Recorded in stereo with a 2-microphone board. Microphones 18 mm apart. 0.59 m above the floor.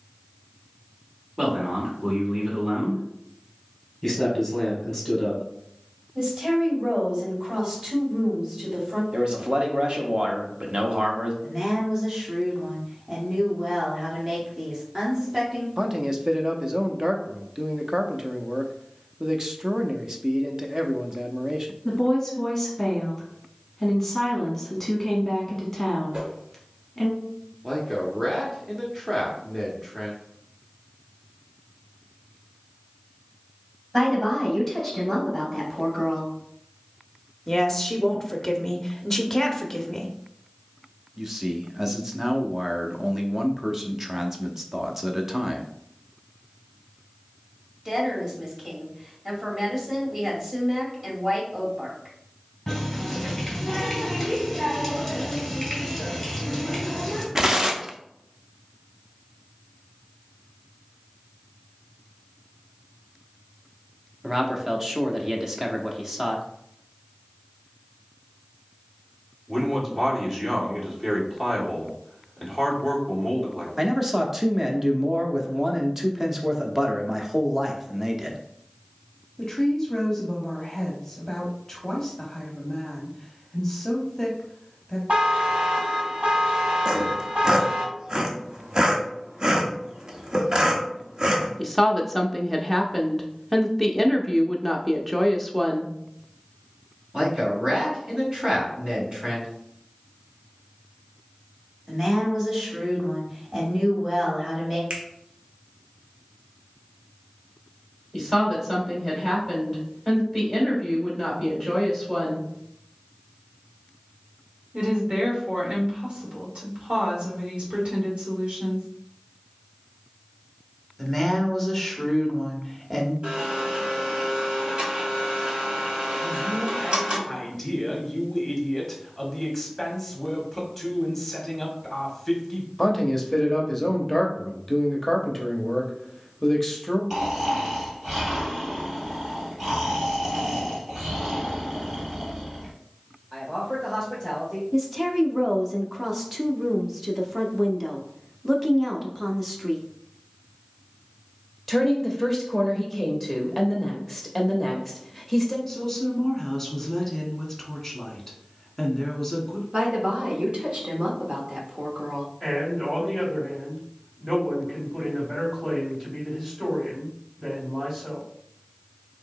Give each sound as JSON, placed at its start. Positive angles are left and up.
{"t": 1.4, "sound": "a man speaking", "side_deg": -40, "distance_m": 2.0}
{"t": 4.0, "sound": "a man speaking", "side_deg": 15, "distance_m": 1.7}
{"t": 6.2, "sound": "a woman speaking", "side_deg": -55, "distance_m": 2.5}
{"t": 9.1, "sound": "a man speaking", "side_deg": -45, "distance_m": 1.0}
{"t": 11.4, "sound": "a woman speaking", "side_deg": -15, "distance_m": 1.3}
{"t": 15.8, "sound": "a man speaking", "side_deg": -25, "distance_m": 0.6}
{"t": 21.9, "sound": "a woman speaking", "side_deg": 20, "distance_m": 1.2}
{"t": 26.1, "sound": "a whoosh", "side_deg": -55, "distance_m": 2.0}
{"t": 27.6, "sound": "a man speaking", "side_deg": 0, "distance_m": 0.9}
{"t": 33.9, "sound": "a woman speaking", "side_deg": 5, "distance_m": 2.5}
{"t": 37.5, "sound": "a woman speaking", "side_deg": 20, "distance_m": 0.8}
{"t": 41.2, "sound": "a man speaking", "side_deg": -15, "distance_m": 0.6}
{"t": 47.9, "sound": "a woman speaking", "side_deg": -20, "distance_m": 2.5}
{"t": 52.7, "sound": "a running tap", "side_deg": 10, "distance_m": 2.5}
{"t": 57.4, "sound": "tearing paper", "side_deg": -25, "distance_m": 0.6}
{"t": 64.2, "sound": "a man speaking", "side_deg": -15, "distance_m": 0.8}
{"t": 69.5, "sound": "a man speaking", "side_deg": -30, "distance_m": 1.8}
{"t": 73.8, "sound": "a man speaking", "side_deg": -15, "distance_m": 0.8}
{"t": 79.4, "sound": "a woman speaking", "side_deg": 25, "distance_m": 1.0}
{"t": 85.1, "sound": "a buzzer", "side_deg": -85, "distance_m": 1.7}
{"t": 86.8, "sound": "sawing", "side_deg": -30, "distance_m": 0.7}
{"t": 91.6, "sound": "a woman speaking", "side_deg": 5, "distance_m": 0.6}
{"t": 97.1, "sound": "a man speaking", "side_deg": -35, "distance_m": 3.0}
{"t": 101.9, "sound": "a woman speaking", "side_deg": -20, "distance_m": 2.5}
{"t": 104.9, "sound": "a finger snap", "side_deg": -55, "distance_m": 1.2}
{"t": 108.1, "sound": "a woman speaking", "side_deg": -10, "distance_m": 3.0}
{"t": 114.7, "sound": "a woman speaking", "side_deg": -50, "distance_m": 1.9}
{"t": 121.0, "sound": "a woman speaking", "side_deg": 5, "distance_m": 1.2}
{"t": 123.2, "sound": "a blender", "side_deg": -65, "distance_m": 2.5}
{"t": 126.2, "sound": "a man speaking", "side_deg": 5, "distance_m": 1.4}
{"t": 132.8, "sound": "a man speaking", "side_deg": 15, "distance_m": 0.9}
{"t": 137.1, "sound": "snoring", "side_deg": -20, "distance_m": 3.0}
{"t": 143.3, "sound": "a man speaking", "side_deg": 0, "distance_m": 1.9}
{"t": 144.7, "sound": "a woman speaking", "side_deg": -10, "distance_m": 0.6}
{"t": 151.7, "sound": "a woman speaking", "side_deg": 5, "distance_m": 1.0}
{"t": 155.7, "sound": "a woman speaking", "side_deg": 15, "distance_m": 1.3}
{"t": 159.7, "sound": "a woman speaking", "side_deg": -60, "distance_m": 1.4}
{"t": 162.4, "sound": "a man speaking", "side_deg": -25, "distance_m": 2.5}